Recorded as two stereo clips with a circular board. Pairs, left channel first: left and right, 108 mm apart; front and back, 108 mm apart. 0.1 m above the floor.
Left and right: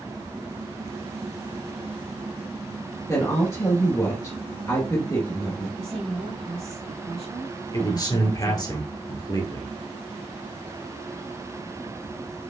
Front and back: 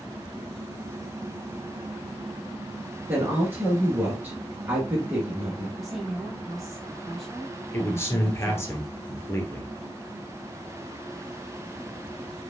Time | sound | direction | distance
3.1 | a woman speaking | 125° left | 1.4 m
5.8 | a woman speaking | 90° right | 3 m
7.7 | a man speaking | 55° left | 1.5 m